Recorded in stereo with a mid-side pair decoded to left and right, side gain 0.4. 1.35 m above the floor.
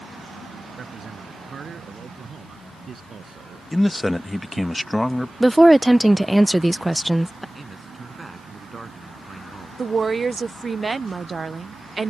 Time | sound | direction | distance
0.8 | a man speaking | 50° right | ?
3.7 | a man speaking | 10° left | ?
5.4 | a woman speaking | 10° right | ?
7.5 | a man speaking | 35° right | ?
9.8 | a woman speaking | 40° right | ?